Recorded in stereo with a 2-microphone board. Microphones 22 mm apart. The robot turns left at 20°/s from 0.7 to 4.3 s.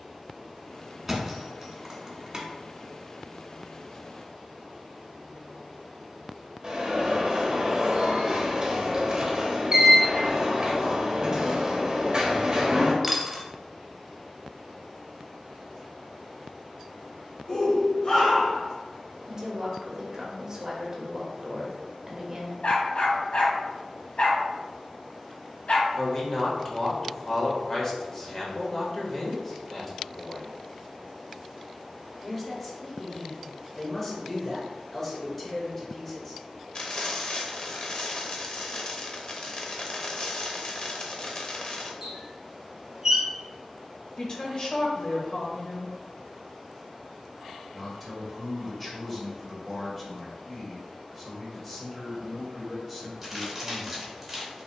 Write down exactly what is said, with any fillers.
Until walked with a drunken swagger to the vault door, and again. Are we not taught to follow Christ's example, Doctor Vince? asked the boy. There's that sleepy dude. They mustn't do that, else it would tear them to pieces. You turn sharp there, Pa, you know. Not tell who the chosen for the barbs might be, so he could center no direct sympathy upon them.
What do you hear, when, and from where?
1.1 s a thud: centre (ahead or behind), 0.9 m; by 2.5 s 30° right (ahead or behind), 0.9 m
6.6 s an alarm: 30° right (ahead or behind), 1.0 m
13.0 s a dropped coin: 10° right (ahead or behind), 0.8 m
17.5 s a shout: 45° left (ahead or behind), 1.8 m
19.3 s a woman speaking: 30° right (ahead or behind), 1.0 m
22.6 s a dog barking: 70° left (ahead or behind), 0.9 m
26.0 s a man speaking: 25° left (ahead or behind), 1.1 m
32.2 s a woman speaking: 15° left (ahead or behind), 1.1 m
33.7 s a man speaking: 15° left (ahead or behind), 0.9 m
36.8 s frying: 45° left (ahead or behind), 0.8 m
42.0 s a squeak: 20° right (ahead or behind), 1.7 m
44.2 s a woman speaking: 40° left (ahead or behind), 1.0 m
47.7 s a man speaking: 10° left (ahead or behind), 1.6 m
53.2 s a crack: 10° right (ahead or behind), 1.6 m